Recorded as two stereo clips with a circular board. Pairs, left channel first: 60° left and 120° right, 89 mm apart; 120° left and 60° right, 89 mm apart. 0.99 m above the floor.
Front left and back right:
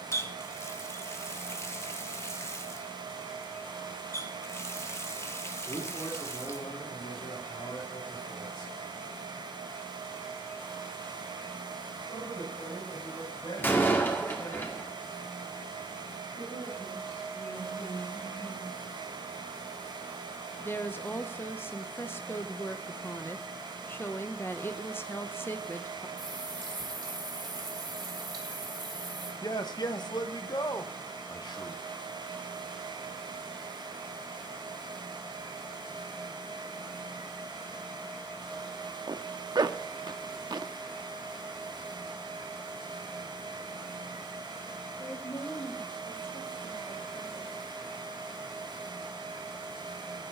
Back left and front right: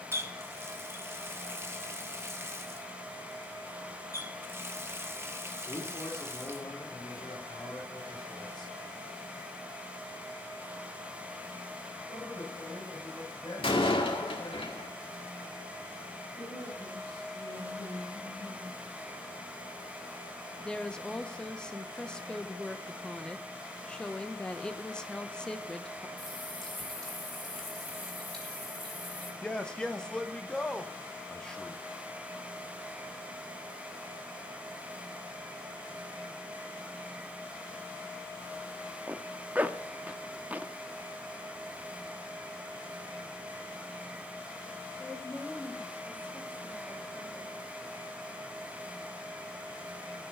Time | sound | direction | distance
0.1 | a running tap | straight ahead | 0.7 m
5.7 | a man speaking | 85° left | 3 m
12.0 | a woman speaking | 80° left | 5.5 m
13.6 | a door slam | 125° left | 1.8 m
16.4 | a woman speaking | 80° left | 7 m
20.6 | a woman speaking | 55° left | 0.6 m
26.2 | a running tap | 155° right | 3 m
29.4 | a man speaking | 40° left | 0.9 m
39.1 | a zipper | 130° right | 0.6 m
45.0 | a woman speaking | 45° left | 2 m